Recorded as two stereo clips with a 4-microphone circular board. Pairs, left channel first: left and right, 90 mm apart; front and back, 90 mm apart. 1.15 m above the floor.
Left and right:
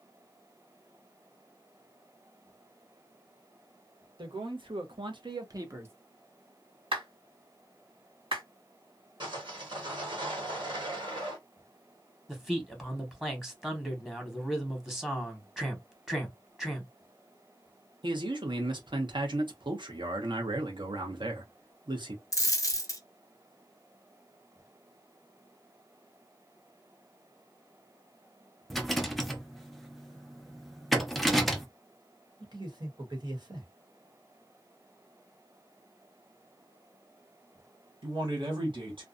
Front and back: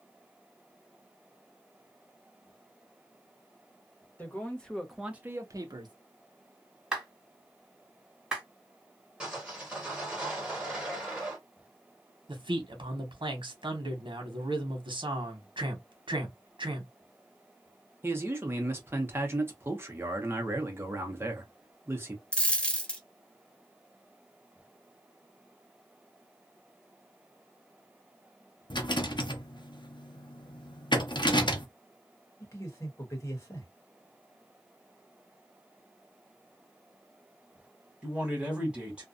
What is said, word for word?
They're going through a quantity of papers. The feet upon the planks thundered now to the rhythm of the song. Tramp, tramp, tramp. He is usually in Miss Plantagenet's poultry yard, and I rarely go round there. Lucy. What do you think will be the effect? You wanted every day to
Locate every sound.
4.2 s a man speaking: 65° right, 1.1 m; by 5.9 s 155° right, 0.8 m
6.9 s a clap: 100° right, 1.6 m
9.2 s sawing: 100° right, 1.6 m
12.3 s a man speaking: 175° right, 1.1 m
18.0 s a man speaking: 115° right, 0.9 m
22.3 s a dropped coin: 75° left, 0.5 m
28.7 s a rattle: straight ahead, 0.6 m
32.4 s a man speaking: 55° right, 1.2 m
38.0 s a man speaking: 100° right, 1.8 m